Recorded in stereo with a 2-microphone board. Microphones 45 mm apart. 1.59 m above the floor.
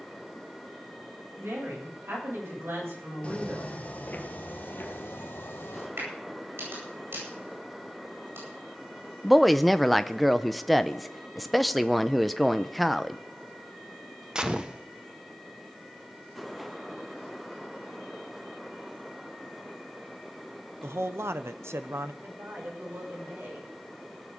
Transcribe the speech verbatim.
Mary, happening to glance from a window, boys never like a girl who studies, especially one who is going to college. A whole lot of it, said Ron. The guide of the working day.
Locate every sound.
1.4 s a woman speaking: 85° right, 9.5 m
3.2 s footsteps: 25° left (ahead or behind), 1.9 m; by 5.9 s 60° left (ahead or behind), 3 m
6.0 s a crack: 65° right (ahead or behind), 9 m
9.2 s a woman speaking: centre (ahead or behind), 0.6 m
14.3 s a gunshot: 20° right (ahead or behind), 1.0 m
20.8 s a man speaking: 80° right, 0.8 m
22.2 s a woman speaking: 55° right (ahead or behind), 5 m